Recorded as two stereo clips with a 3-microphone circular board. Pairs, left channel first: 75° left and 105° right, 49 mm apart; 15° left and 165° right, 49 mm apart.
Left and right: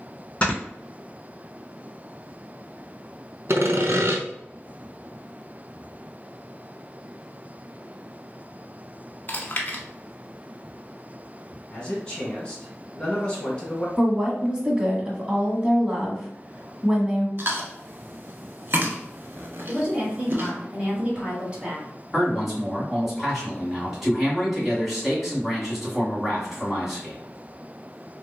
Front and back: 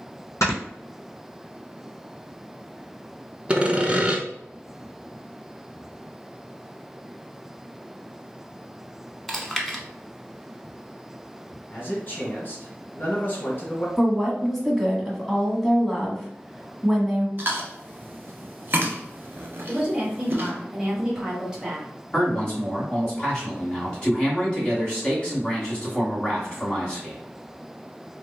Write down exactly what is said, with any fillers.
As it chanced, none of us went to the wedding. For what was the good of all their love when they... It was an Anthony Pye, and Anthony Pye looked back. Turned once more, almost passionately now, to hammering together stakes and branches to form a raft for my escape.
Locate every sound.
0.4 s snoring: 10° left, 1.6 m
3.5 s sawing: 100° right, 0.6 m
9.3 s chewing: 95° left, 0.7 m
11.7 s a man speaking: 15° left, 1.5 m
14.0 s a woman speaking: 70° right, 1.0 m
17.4 s chewing: 130° right, 1.0 m
19.7 s a woman speaking: 115° right, 1.5 m
22.1 s a man speaking: 30° right, 1.5 m